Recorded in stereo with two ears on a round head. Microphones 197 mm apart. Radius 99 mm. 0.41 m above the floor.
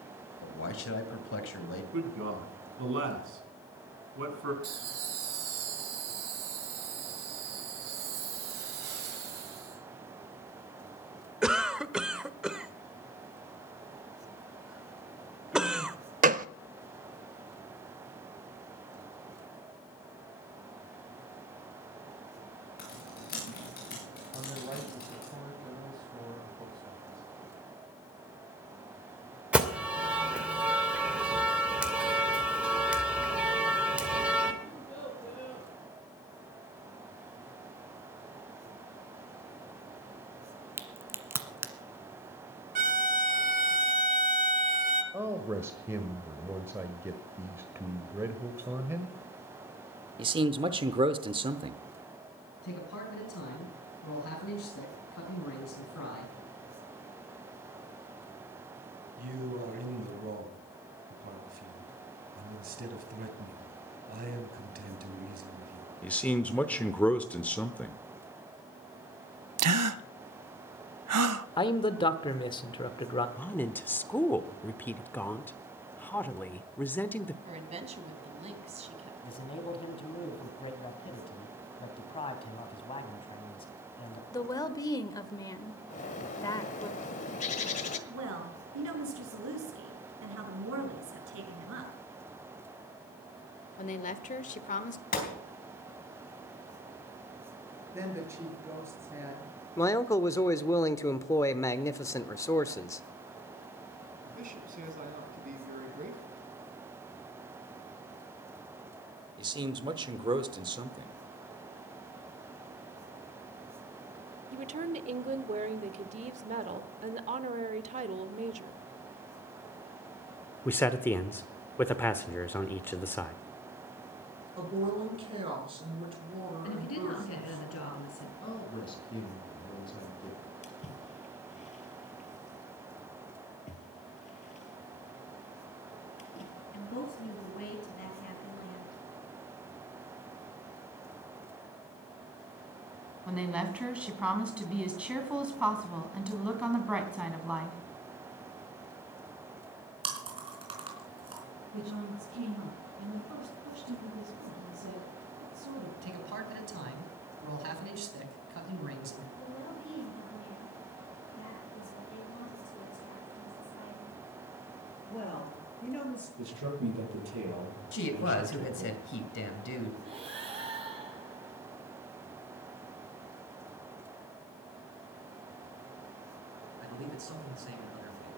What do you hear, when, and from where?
0.4 s a man speaking: 60° left (ahead or behind), 2.5 m
1.9 s a man speaking: 65° right (ahead or behind), 4.5 m
4.6 s laughter: 75° right (ahead or behind), 6.5 m
11.4 s a cough: 5° right (ahead or behind), 1.0 m
16.2 s a gunshot: 40° right (ahead or behind), 0.5 m
22.8 s typing on a keyboard: 45° left (ahead or behind), 7 m
24.3 s a man speaking: 20° right (ahead or behind), 2.5 m
29.5 s an alarm: 5° right (ahead or behind), 2.5 m
34.6 s a child speaking: 10° left (ahead or behind), 8.5 m
40.8 s a crack: 10° right (ahead or behind), 1.7 m
42.8 s a violin: 35° right (ahead or behind), 1.7 m
45.1 s a man speaking: 10° right (ahead or behind), 1.4 m
50.2 s a man speaking: 25° right (ahead or behind), 0.8 m
52.6 s a man speaking: 75° left (ahead or behind), 4.5 m
59.2 s a man speaking: 45° right (ahead or behind), 3 m
66.0 s a man speaking: 5° left (ahead or behind), 0.8 m
69.6 s a gasp: 80° right, 0.6 m
71.6 s a man speaking: 20° left (ahead or behind), 1.2 m
73.4 s a woman speaking: 10° left (ahead or behind), 0.8 m
77.5 s a woman speaking: 30° right (ahead or behind), 3 m
79.2 s a man speaking: 25° left (ahead or behind), 3 m
84.3 s a woman speaking: 15° left (ahead or behind), 1.0 m
85.9 s a bird: 35° left (ahead or behind), 1.4 m
88.1 s a woman speaking: 70° right (ahead or behind), 6.5 m
93.8 s a woman speaking: 35° left (ahead or behind), 1.1 m
95.1 s a gunshot: 40° left (ahead or behind), 3.5 m
97.9 s a woman speaking: 10° right (ahead or behind), 5.5 m
99.8 s a man speaking: 15° left (ahead or behind), 0.8 m
104.2 s a man speaking: 40° right (ahead or behind), 3.5 m
109.4 s a man speaking: 20° right (ahead or behind), 1.3 m
114.5 s a woman speaking: 30° right (ahead or behind), 1.0 m
120.7 s a man speaking: 10° left (ahead or behind), 0.9 m
124.6 s a woman speaking: 25° right (ahead or behind), 6.5 m
126.6 s a woman speaking: 70° left (ahead or behind), 7 m
128.4 s a man speaking: 25° left (ahead or behind), 4 m
130.6 s a splash: 30° left (ahead or behind), 3 m
136.7 s a woman speaking: 50° left (ahead or behind), 4.5 m
143.3 s a woman speaking: 5° right (ahead or behind), 3 m
150.0 s chewing: 25° right (ahead or behind), 4.5 m
151.7 s a woman speaking: 70° right (ahead or behind), 5.5 m
156.0 s a man speaking: 65° right (ahead or behind), 4 m
159.3 s a woman speaking: 25° left (ahead or behind), 9.5 m
165.1 s a woman speaking: 10° left (ahead or behind), 8.5 m
166.4 s a man speaking: 60° right (ahead or behind), 9.5 m
167.9 s a woman speaking: 55° left (ahead or behind), 2.5 m
170.0 s breathing: 30° right (ahead or behind), 3.5 m
176.8 s a man speaking: 60° right (ahead or behind), 5 m